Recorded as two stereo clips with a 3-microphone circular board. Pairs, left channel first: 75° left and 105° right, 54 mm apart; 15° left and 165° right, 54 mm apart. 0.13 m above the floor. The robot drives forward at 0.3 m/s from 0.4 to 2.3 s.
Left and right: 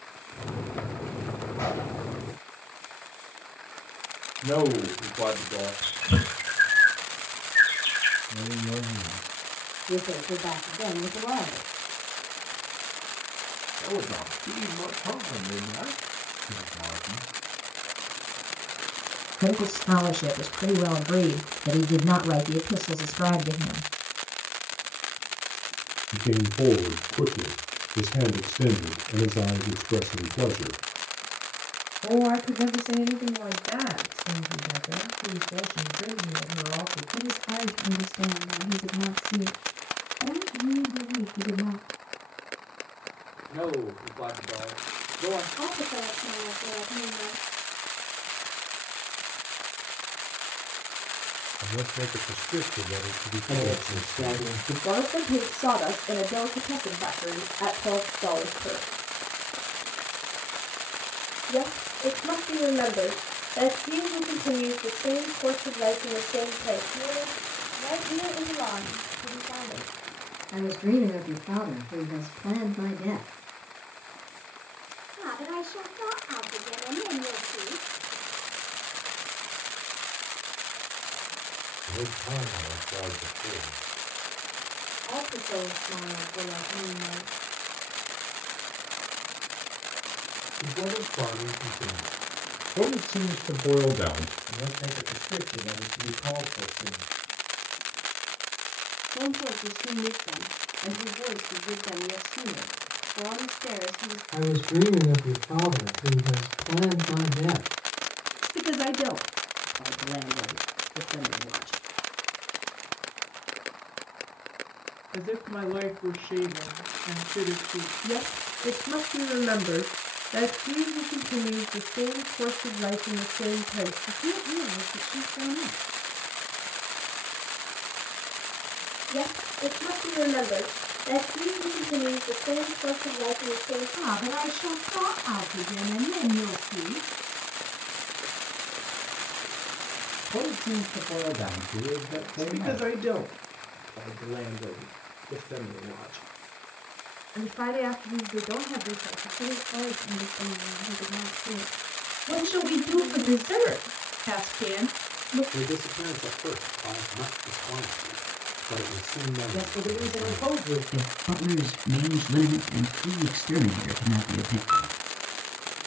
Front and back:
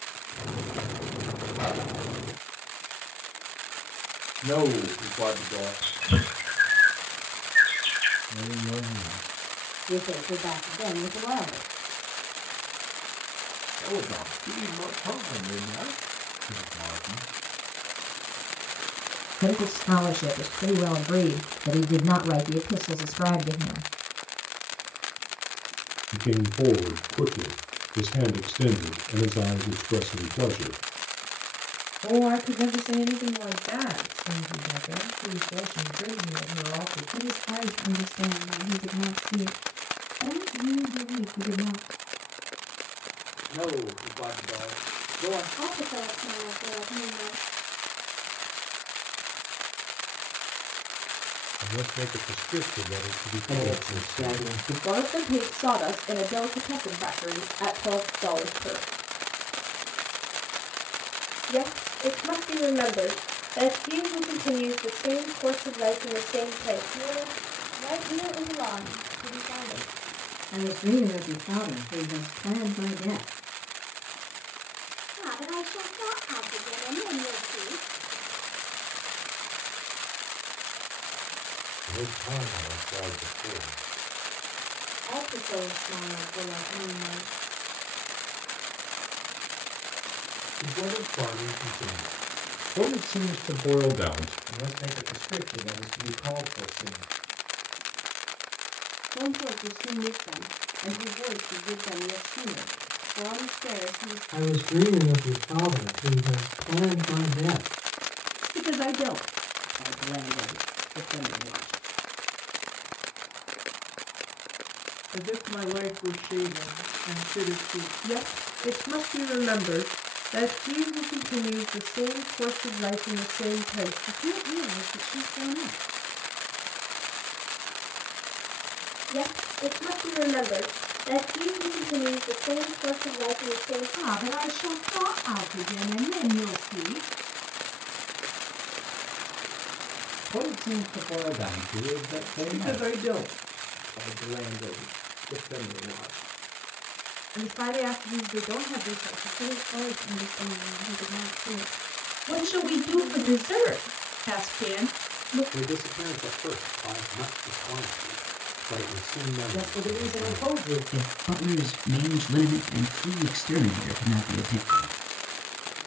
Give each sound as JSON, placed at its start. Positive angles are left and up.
{"t": 1.6, "sound": "a gunshot", "azimuth_deg": 105, "distance_m": 5.0}
{"t": 4.4, "sound": "a man speaking", "azimuth_deg": 130, "distance_m": 2.5}
{"t": 5.8, "sound": "a bird", "azimuth_deg": 100, "distance_m": 1.9}
{"t": 8.3, "sound": "a man speaking", "azimuth_deg": 95, "distance_m": 1.1}
{"t": 9.9, "sound": "a woman speaking", "azimuth_deg": 110, "distance_m": 5.0}
{"t": 13.8, "sound": "a man speaking", "azimuth_deg": 105, "distance_m": 4.0}
{"t": 19.4, "sound": "a woman speaking", "azimuth_deg": 0, "distance_m": 1.1}
{"t": 26.1, "sound": "a man speaking", "azimuth_deg": 95, "distance_m": 4.0}
{"t": 32.0, "sound": "a woman speaking", "azimuth_deg": -90, "distance_m": 1.8}
{"t": 37.1, "sound": "a woman speaking", "azimuth_deg": 100, "distance_m": 3.0}
{"t": 43.5, "sound": "a man speaking", "azimuth_deg": -125, "distance_m": 3.0}
{"t": 45.6, "sound": "a woman speaking", "azimuth_deg": 130, "distance_m": 1.6}
{"t": 51.6, "sound": "a man speaking", "azimuth_deg": -105, "distance_m": 1.7}
{"t": 53.5, "sound": "a man speaking", "azimuth_deg": 155, "distance_m": 2.5}
{"t": 54.8, "sound": "a woman speaking", "azimuth_deg": 95, "distance_m": 5.0}
{"t": 61.5, "sound": "a woman speaking", "azimuth_deg": 110, "distance_m": 3.5}
{"t": 66.9, "sound": "a woman speaking", "azimuth_deg": 115, "distance_m": 5.5}
{"t": 70.5, "sound": "a woman speaking", "azimuth_deg": -140, "distance_m": 2.0}
{"t": 75.2, "sound": "a woman speaking", "azimuth_deg": -115, "distance_m": 2.0}
{"t": 81.9, "sound": "a man speaking", "azimuth_deg": 125, "distance_m": 3.5}
{"t": 85.1, "sound": "a woman speaking", "azimuth_deg": 120, "distance_m": 3.5}
{"t": 90.6, "sound": "a man speaking", "azimuth_deg": 125, "distance_m": 3.5}
{"t": 92.8, "sound": "a man speaking", "azimuth_deg": 120, "distance_m": 2.0}
{"t": 94.5, "sound": "a man speaking", "azimuth_deg": 115, "distance_m": 5.0}
{"t": 99.1, "sound": "a woman speaking", "azimuth_deg": -125, "distance_m": 1.8}
{"t": 104.3, "sound": "a woman speaking", "azimuth_deg": 130, "distance_m": 3.0}
{"t": 108.4, "sound": "a woman speaking", "azimuth_deg": 170, "distance_m": 1.4}
{"t": 115.1, "sound": "a woman speaking", "azimuth_deg": -135, "distance_m": 1.4}
{"t": 118.0, "sound": "a woman speaking", "azimuth_deg": -75, "distance_m": 2.0}
{"t": 124.1, "sound": "a woman speaking", "azimuth_deg": -60, "distance_m": 1.5}
{"t": 129.1, "sound": "a woman speaking", "azimuth_deg": 120, "distance_m": 2.0}
{"t": 133.9, "sound": "a woman speaking", "azimuth_deg": -70, "distance_m": 1.7}
{"t": 140.3, "sound": "a man speaking", "azimuth_deg": 105, "distance_m": 4.0}
{"t": 142.4, "sound": "a woman speaking", "azimuth_deg": -130, "distance_m": 2.0}
{"t": 147.3, "sound": "a woman speaking", "azimuth_deg": 95, "distance_m": 1.3}
{"t": 149.4, "sound": "a woman speaking", "azimuth_deg": 110, "distance_m": 4.0}
{"t": 152.3, "sound": "a woman speaking", "azimuth_deg": -90, "distance_m": 1.8}
{"t": 155.5, "sound": "a man speaking", "azimuth_deg": 90, "distance_m": 5.0}
{"t": 159.5, "sound": "a man speaking", "azimuth_deg": 120, "distance_m": 4.0}
{"t": 160.9, "sound": "a man speaking", "azimuth_deg": -70, "distance_m": 1.4}
{"t": 164.7, "sound": "a camera shutter", "azimuth_deg": 180, "distance_m": 1.2}